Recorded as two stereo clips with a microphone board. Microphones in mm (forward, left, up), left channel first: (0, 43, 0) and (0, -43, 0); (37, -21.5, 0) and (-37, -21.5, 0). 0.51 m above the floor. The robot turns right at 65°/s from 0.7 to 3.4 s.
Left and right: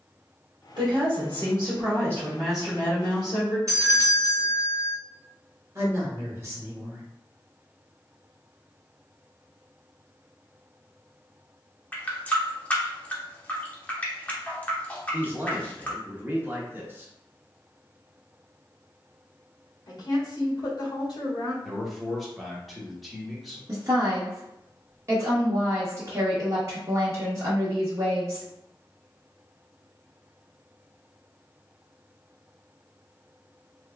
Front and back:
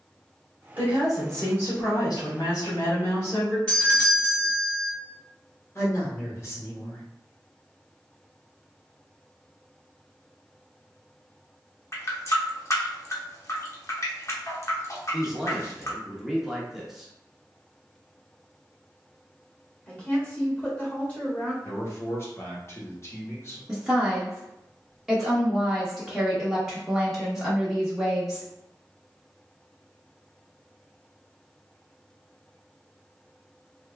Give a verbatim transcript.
The cousins seemed surprised when Master Meadow Mouse over... I'm not nervous anymore. These letters, then, would read like this. I can't see you put the halter around. They were forced back to the teeming... Besides, it's unwise to carry electric lanterns under these waves.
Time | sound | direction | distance
0.8 | a woman speaking | 115° right | 1.8 m
3.7 | a doorbell | 65° right | 1.9 m
5.8 | a man speaking | 45° right | 1.2 m
11.9 | a running tap | 25° left | 0.7 m
15.1 | a man speaking | 105° right | 0.8 m
19.9 | a woman speaking | 65° left | 1.8 m
21.6 | a man speaking | straight ahead | 1.0 m
23.7 | a woman speaking | 100° right | 0.9 m